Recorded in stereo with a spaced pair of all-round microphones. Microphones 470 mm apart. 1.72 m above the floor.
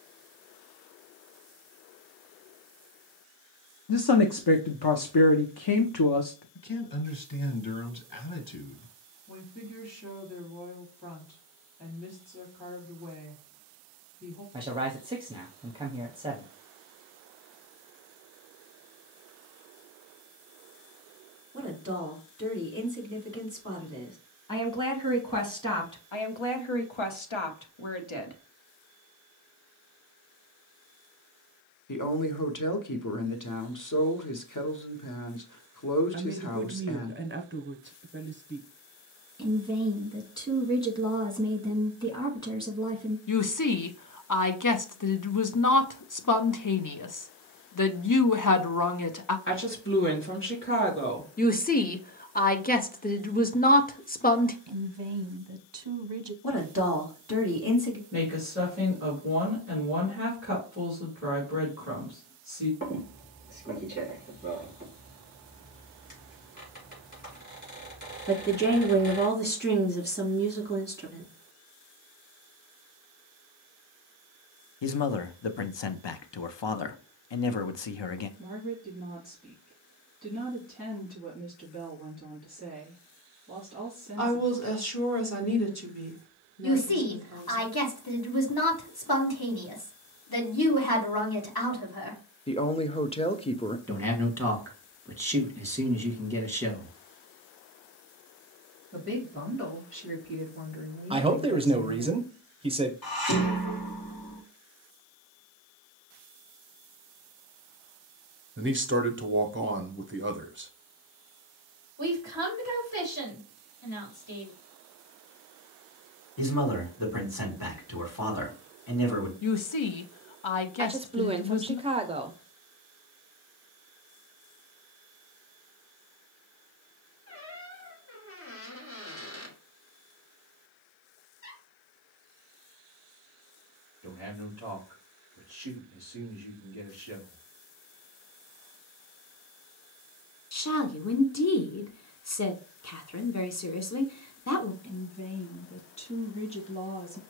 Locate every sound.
3.9 s a woman speaking: 55° left (ahead or behind), 0.5 m
6.5 s a man speaking: 45° left (ahead or behind), 1.3 m
9.3 s a woman speaking: 35° left (ahead or behind), 3 m
14.5 s a man speaking: 10° right (ahead or behind), 0.6 m
21.5 s a woman speaking: 40° left (ahead or behind), 3 m
24.5 s a woman speaking: 10° left (ahead or behind), 1.5 m
26.1 s a woman speaking: 80° left, 1.0 m
31.9 s a woman speaking: 40° left (ahead or behind), 0.8 m
36.1 s a woman speaking: 25° right (ahead or behind), 0.7 m
39.4 s a woman speaking: 10° left (ahead or behind), 1.6 m
43.3 s a woman speaking: 45° left (ahead or behind), 0.6 m
49.5 s a woman speaking: 25° left (ahead or behind), 1.7 m
51.4 s a woman speaking: 20° left (ahead or behind), 0.6 m
54.7 s a woman speaking: 60° right (ahead or behind), 0.7 m
56.4 s a woman speaking: 50° left (ahead or behind), 2.5 m
58.1 s a woman speaking: 30° left (ahead or behind), 2.5 m
62.8 s a squeak: 15° left (ahead or behind), 3 m
68.3 s a woman speaking: 20° left (ahead or behind), 2.5 m
74.8 s a man speaking: 65° left (ahead or behind), 0.5 m
78.4 s a woman speaking: 20° left (ahead or behind), 3 m
84.2 s a woman speaking: 35° left (ahead or behind), 1.6 m
86.6 s a woman speaking: 50° left (ahead or behind), 1.6 m
92.5 s a woman speaking: 15° left (ahead or behind), 0.5 m
93.9 s a man speaking: 5° left (ahead or behind), 1.5 m
98.9 s a woman speaking: 25° left (ahead or behind), 2.5 m
101.1 s a man speaking: 10° right (ahead or behind), 0.7 m
103.0 s dishes clattering: 50° left (ahead or behind), 1.2 m
108.6 s a man speaking: 25° right (ahead or behind), 0.7 m
112.0 s a woman speaking: 50° left (ahead or behind), 2 m
116.4 s a man speaking: 50° left (ahead or behind), 1.8 m
119.4 s a woman speaking: 80° left, 0.5 m
120.8 s a woman speaking: 15° right (ahead or behind), 0.5 m
127.3 s a squeak: 30° left (ahead or behind), 1.2 m
134.0 s a man speaking: 30° left (ahead or behind), 3.5 m
140.5 s a woman speaking: 35° left (ahead or behind), 0.5 m
144.8 s a woman speaking: 15° left (ahead or behind), 1.4 m